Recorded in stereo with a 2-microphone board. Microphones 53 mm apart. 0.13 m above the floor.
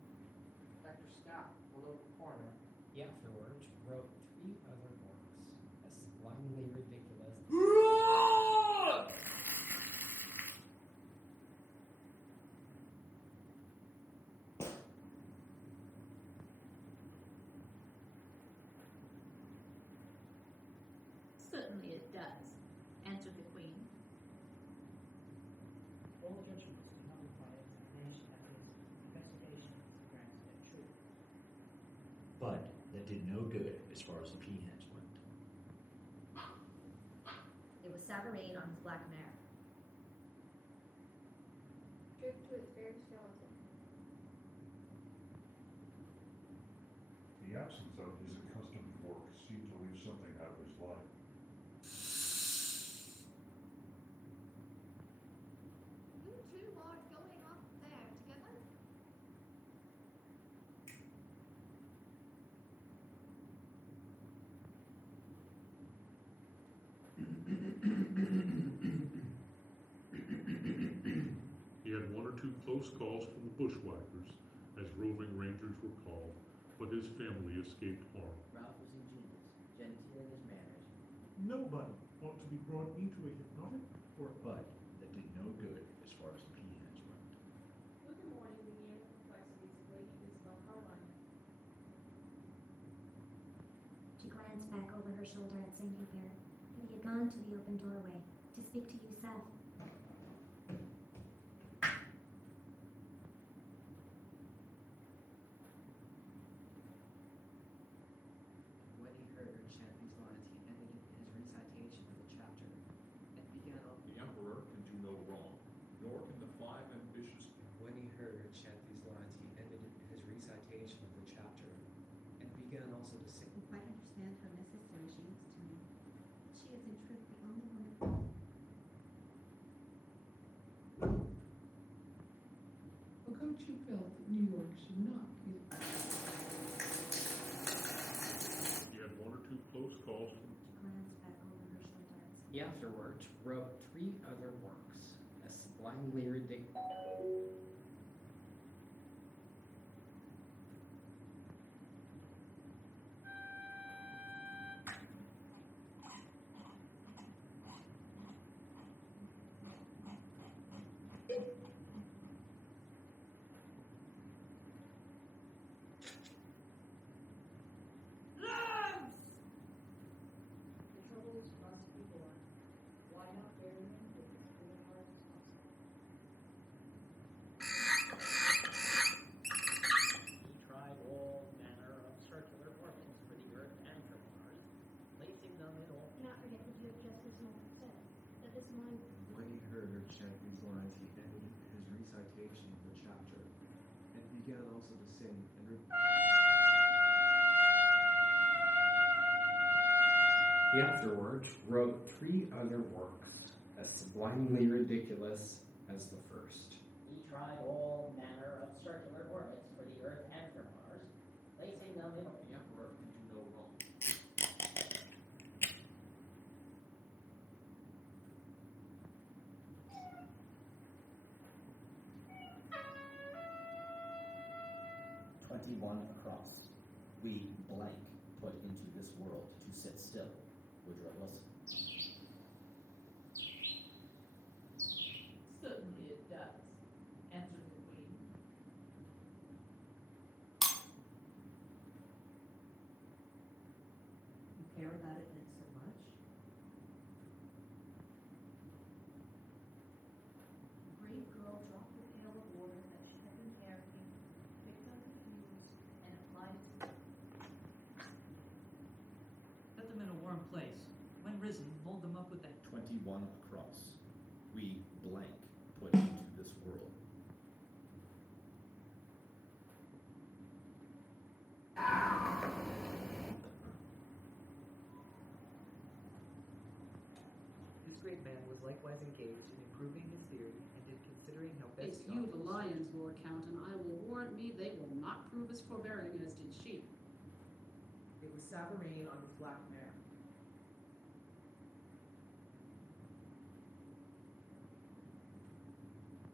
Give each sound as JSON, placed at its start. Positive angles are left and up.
{"t": 0.8, "sound": "a man speaking", "side_deg": 15, "distance_m": 4.5}
{"t": 2.9, "sound": "a man speaking", "side_deg": -5, "distance_m": 3.0}
{"t": 7.5, "sound": "a shout", "side_deg": 50, "distance_m": 2.5}
{"t": 9.1, "sound": "crumpling", "side_deg": -30, "distance_m": 1.4}
{"t": 14.6, "sound": "a gunshot", "side_deg": 60, "distance_m": 1.0}
{"t": 21.4, "sound": "a woman speaking", "side_deg": -15, "distance_m": 1.1}
{"t": 26.2, "sound": "a man speaking", "side_deg": 30, "distance_m": 3.0}
{"t": 32.4, "sound": "a man speaking", "side_deg": 5, "distance_m": 2.5}
{"t": 36.4, "sound": "ticking", "side_deg": 35, "distance_m": 4.5}
{"t": 37.8, "sound": "a woman speaking", "side_deg": -20, "distance_m": 1.5}
{"t": 42.2, "sound": "a woman speaking", "side_deg": -15, "distance_m": 1.5}
{"t": 47.4, "sound": "a man speaking", "side_deg": 0, "distance_m": 3.5}
{"t": 51.8, "sound": "a hiss", "side_deg": -5, "distance_m": 1.6}
{"t": 56.2, "sound": "a woman speaking", "side_deg": -15, "distance_m": 1.1}
{"t": 60.9, "sound": "a finger snap", "side_deg": 50, "distance_m": 1.9}
{"t": 67.2, "sound": "a cough", "side_deg": 20, "distance_m": 1.6}
{"t": 71.8, "sound": "a man speaking", "side_deg": -15, "distance_m": 1.1}
{"t": 78.5, "sound": "a man speaking", "side_deg": 40, "distance_m": 2.0}
{"t": 81.4, "sound": "a man speaking", "side_deg": 25, "distance_m": 1.3}
{"t": 84.4, "sound": "a man speaking", "side_deg": 25, "distance_m": 1.4}
{"t": 88.0, "sound": "a woman speaking", "side_deg": 5, "distance_m": 3.0}
{"t": 94.2, "sound": "a woman speaking", "side_deg": -25, "distance_m": 1.4}
{"t": 99.8, "sound": "footsteps", "side_deg": 85, "distance_m": 1.8}
{"t": 101.8, "sound": "hammering", "side_deg": 20, "distance_m": 3.5}
{"t": 108.8, "sound": "a man speaking", "side_deg": 30, "distance_m": 1.5}
{"t": 114.1, "sound": "a man speaking", "side_deg": 40, "distance_m": 2.0}
{"t": 117.6, "sound": "a man speaking", "side_deg": -10, "distance_m": 1.8}
{"t": 123.5, "sound": "a woman speaking", "side_deg": -20, "distance_m": 2.5}
{"t": 128.0, "sound": "a thud", "side_deg": 50, "distance_m": 1.4}
{"t": 133.2, "sound": "a woman speaking", "side_deg": -5, "distance_m": 2.5}
{"t": 135.7, "sound": "dripping", "side_deg": 10, "distance_m": 2.5}
{"t": 138.9, "sound": "a man speaking", "side_deg": 30, "distance_m": 1.2}
{"t": 140.6, "sound": "a woman speaking", "side_deg": 30, "distance_m": 1.7}
{"t": 142.5, "sound": "a man speaking", "side_deg": 25, "distance_m": 1.6}
{"t": 146.8, "sound": "a ringtone", "side_deg": 15, "distance_m": 2.5}
{"t": 153.2, "sound": "a flute", "side_deg": -40, "distance_m": 0.7}
{"t": 154.9, "sound": "a squeak", "side_deg": -30, "distance_m": 1.5}
{"t": 161.3, "sound": "a cowbell", "side_deg": 40, "distance_m": 2.5}
{"t": 166.0, "sound": "scissors", "side_deg": 10, "distance_m": 1.4}
{"t": 168.4, "sound": "a shout", "side_deg": 25, "distance_m": 1.3}
{"t": 170.9, "sound": "a woman speaking", "side_deg": 35, "distance_m": 4.0}
{"t": 177.6, "sound": "a bird", "side_deg": 5, "distance_m": 1.0}
{"t": 180.4, "sound": "a man speaking", "side_deg": -25, "distance_m": 1.2}
{"t": 186.2, "sound": "a woman speaking", "side_deg": 20, "distance_m": 4.5}
{"t": 189.1, "sound": "a man speaking", "side_deg": 25, "distance_m": 1.1}
{"t": 195.9, "sound": "a trumpet", "side_deg": -35, "distance_m": 1.2}
{"t": 200.7, "sound": "a man speaking", "side_deg": 35, "distance_m": 1.7}
{"t": 207.1, "sound": "a man speaking", "side_deg": 60, "distance_m": 2.5}
{"t": 212.4, "sound": "a man speaking", "side_deg": 30, "distance_m": 2.5}
{"t": 213.8, "sound": "tape being pulled", "side_deg": 50, "distance_m": 0.6}
{"t": 219.9, "sound": "a cat meowing", "side_deg": 5, "distance_m": 4.5}
{"t": 222.7, "sound": "a trumpet", "side_deg": 20, "distance_m": 1.8}
{"t": 225.4, "sound": "a man speaking", "side_deg": 55, "distance_m": 3.0}
{"t": 231.7, "sound": "a bird", "side_deg": -65, "distance_m": 0.9}
{"t": 235.5, "sound": "a woman speaking", "side_deg": 25, "distance_m": 3.5}
{"t": 240.6, "sound": "breaking glass", "side_deg": 5, "distance_m": 1.3}
{"t": 244.6, "sound": "a woman speaking", "side_deg": -10, "distance_m": 5.0}
{"t": 250.8, "sound": "a woman speaking", "side_deg": 35, "distance_m": 4.5}
{"t": 256.8, "sound": "footsteps", "side_deg": -45, "distance_m": 0.7}
{"t": 259.8, "sound": "a man speaking", "side_deg": 5, "distance_m": 1.4}
{"t": 262.6, "sound": "a man speaking", "side_deg": 30, "distance_m": 1.5}
{"t": 265.9, "sound": "a snare drum", "side_deg": 5, "distance_m": 0.6}
{"t": 271.8, "sound": "a scream", "side_deg": -5, "distance_m": 2.5}
{"t": 273.4, "sound": "footsteps", "side_deg": 40, "distance_m": 3.5}
{"t": 277.8, "sound": "a man speaking", "side_deg": -25, "distance_m": 1.1}
{"t": 281.8, "sound": "a woman speaking", "side_deg": -5, "distance_m": 1.3}
{"t": 288.2, "sound": "a woman speaking", "side_deg": 40, "distance_m": 2.5}